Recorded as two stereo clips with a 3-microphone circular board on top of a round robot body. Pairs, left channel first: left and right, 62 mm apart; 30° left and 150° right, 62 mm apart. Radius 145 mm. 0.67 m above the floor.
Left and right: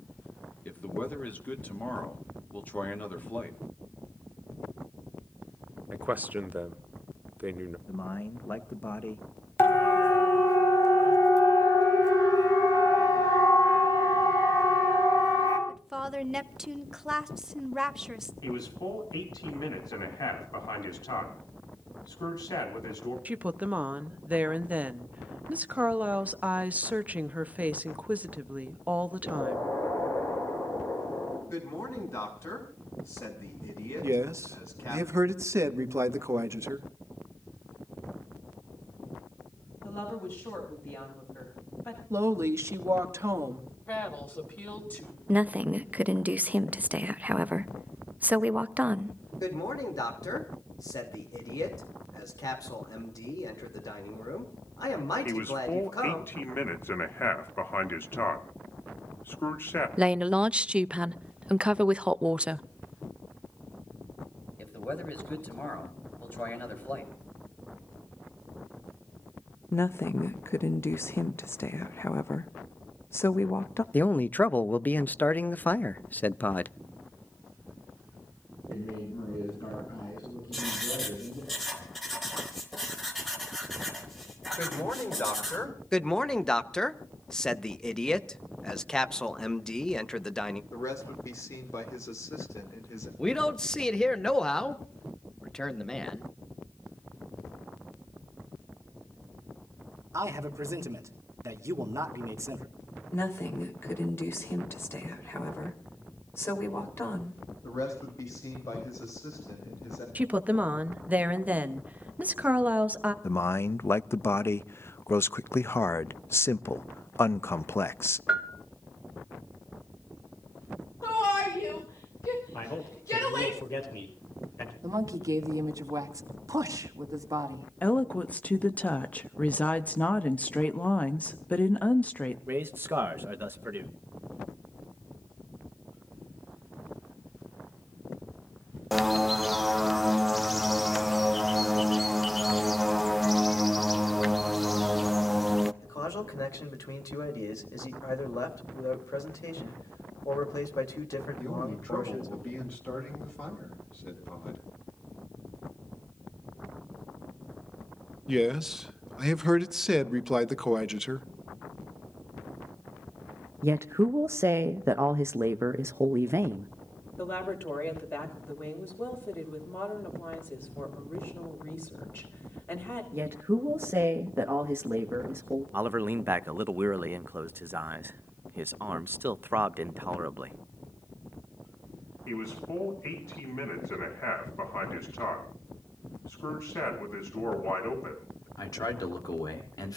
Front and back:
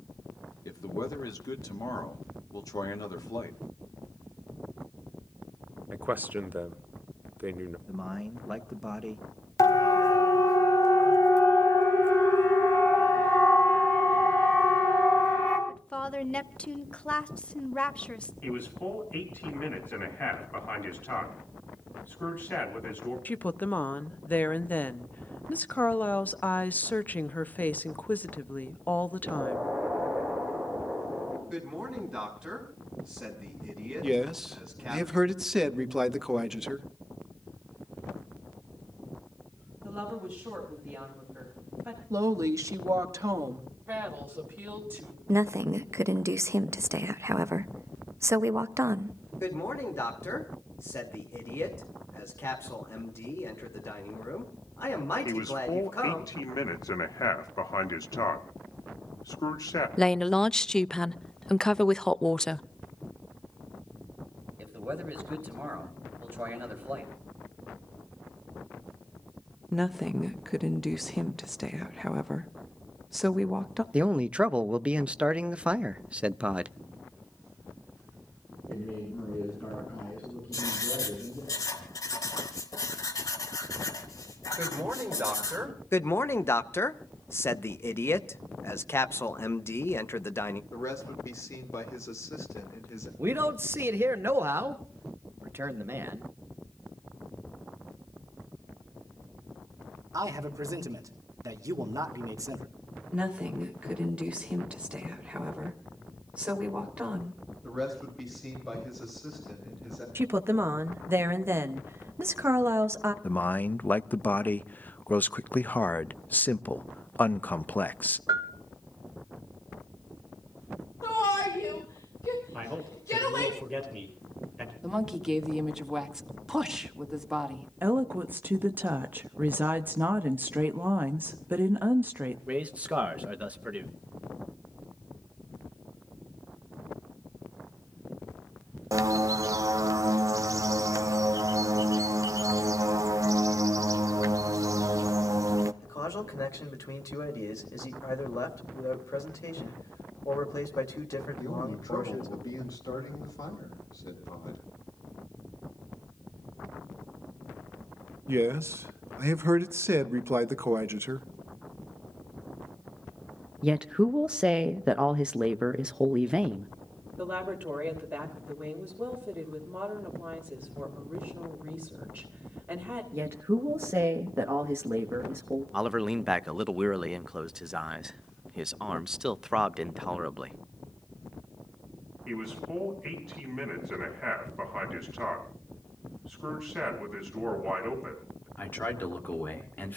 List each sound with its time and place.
0.7 s a man speaking: 30° left, 1.7 m
5.9 s a man speaking: 125° right, 0.8 m
7.9 s a man speaking: 125° left, 1.0 m
9.6 s a siren: 40° left, 3.5 m; by 15.6 s 100° left, 5.5 m
15.7 s a woman speaking: 15° right, 0.9 m
18.4 s a man speaking: 90° left, 5 m
23.2 s a woman speaking: 30° right, 0.9 m
29.2 s an explosion: 135° left, 9 m
31.5 s a man speaking: 130° left, 6.5 m
34.0 s a man speaking: 70° right, 1.3 m
39.8 s a woman speaking: 135° left, 6.5 m
42.1 s a woman speaking: 125° right, 1.8 m
43.9 s a woman speaking: 150° left, 4 m
45.3 s a woman speaking: 145° right, 0.9 m
49.4 s a man speaking: 75° left, 3 m
55.2 s a man speaking: 40° left, 1.6 m
60.0 s a woman speaking: 40° right, 0.6 m
64.6 s a man speaking: 150° left, 5.5 m
69.7 s a woman speaking: 125° left, 0.6 m
73.9 s a man speaking: 145° left, 0.6 m
78.7 s a man speaking: 100° left, 9 m
80.5 s writing: 5° left, 4 m
84.6 s a man speaking: 150° left, 5 m
85.9 s a man speaking: 15° left, 1.0 m
90.7 s a man speaking: 60° left, 3 m
93.2 s a man speaking: 170° left, 1.1 m
100.1 s a man speaking: 125° right, 1.9 m
103.1 s a woman speaking: 140° left, 3.5 m
107.6 s a man speaking: 120° left, 5.5 m
110.2 s a woman speaking: 140° right, 1.3 m
113.2 s a man speaking: 75° left, 0.6 m
118.3 s a bell: 160° right, 1.3 m
121.0 s a shout: 60° left, 5 m
122.5 s a man speaking: 120° left, 4 m
124.8 s a woman speaking: 70° right, 2.0 m
127.8 s a woman speaking: 155° left, 0.8 m
132.5 s a man speaking: 100° right, 1.1 m
138.9 s a bird: straight behind, 0.7 m
145.8 s a man speaking: 60° left, 3 m
151.4 s a man speaking: 30° left, 6.5 m
158.3 s a man speaking: 170° right, 0.9 m
163.6 s a woman speaking: 80° right, 0.7 m
167.2 s a woman speaking: 145° left, 5 m
173.1 s a woman speaking: 120° right, 1.5 m
175.7 s a man speaking: 75° right, 0.5 m
182.3 s a man speaking: 125° left, 8 m
188.6 s a man speaking: 90° left, 3 m